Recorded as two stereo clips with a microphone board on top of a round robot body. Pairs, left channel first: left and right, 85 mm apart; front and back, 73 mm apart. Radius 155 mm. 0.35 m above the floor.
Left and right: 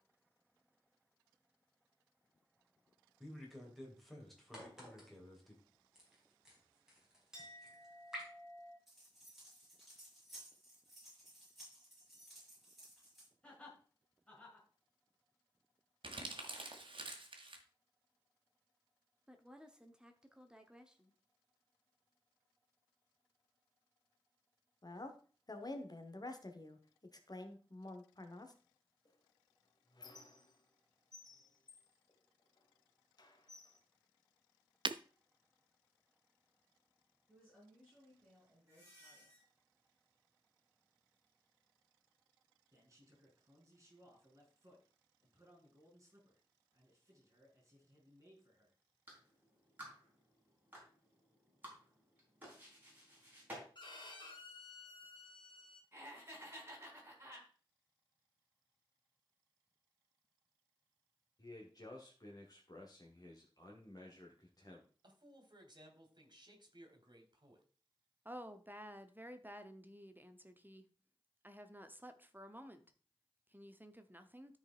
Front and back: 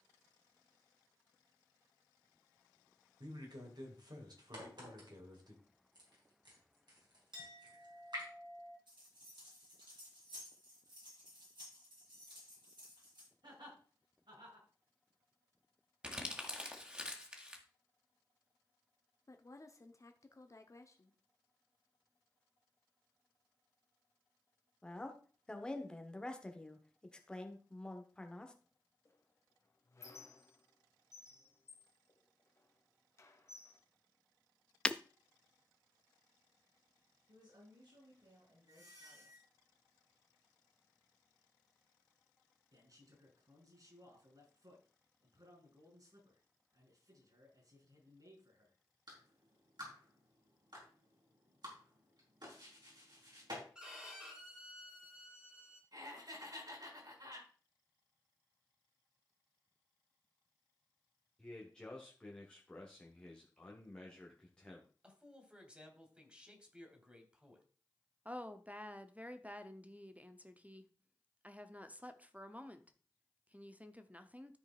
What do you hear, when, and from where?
3.2 s a man speaking: straight behind, 3 m
4.5 s a crack: 175° right, 4 m
7.3 s a clink: 175° right, 3.5 m
8.9 s keys jangling: straight behind, 5.5 m
13.4 s laughter: 170° left, 5.5 m
16.0 s crumpling: 105° right, 1.6 m
19.3 s a woman speaking: 15° right, 1.1 m
24.8 s a woman speaking: 75° left, 1.5 m
29.1 s a squeak: 50° left, 1.1 m
34.9 s breaking glass: 75° right, 0.5 m
37.3 s a woman speaking: straight behind, 6.5 m
38.7 s a squeak: 150° right, 6 m
42.7 s a man speaking: 145° right, 5.5 m
49.1 s a clap: 160° right, 4.5 m
53.8 s a violin: 100° left, 2.5 m
55.9 s laughter: 150° right, 5 m
61.4 s a man speaking: 75° left, 1.6 m
65.0 s a man speaking: 105° right, 2.5 m
68.2 s a woman speaking: 130° right, 1.0 m